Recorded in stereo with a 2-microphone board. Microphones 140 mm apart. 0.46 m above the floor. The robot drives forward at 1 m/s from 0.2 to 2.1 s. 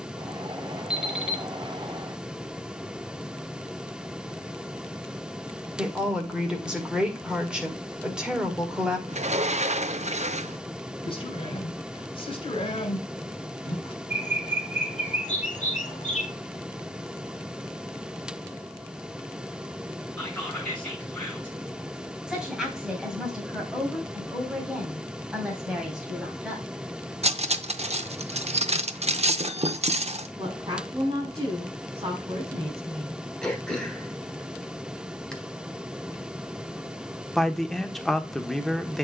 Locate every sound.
0.9 s an alarm clock: 5° right (ahead or behind), 2 m; by 1.4 s 10° right (ahead or behind), 1.5 m
5.8 s a woman speaking: 5° right (ahead or behind), 1.9 m
9.1 s a sliding door: 55° right (ahead or behind), 0.5 m
11.1 s a man speaking: 35° left (ahead or behind), 2.5 m
14.1 s a bird: 55° left (ahead or behind), 1.9 m
20.2 s whispering: 10° left (ahead or behind), 4 m
22.3 s a woman speaking: 5° right (ahead or behind), 2.5 m
27.2 s cutlery clinking: 50° right (ahead or behind), 0.5 m
30.4 s a woman speaking: 30° right (ahead or behind), 4.5 m
33.4 s throat clearing: 5° left (ahead or behind), 1.5 m
37.4 s a man speaking: centre (ahead or behind), 0.8 m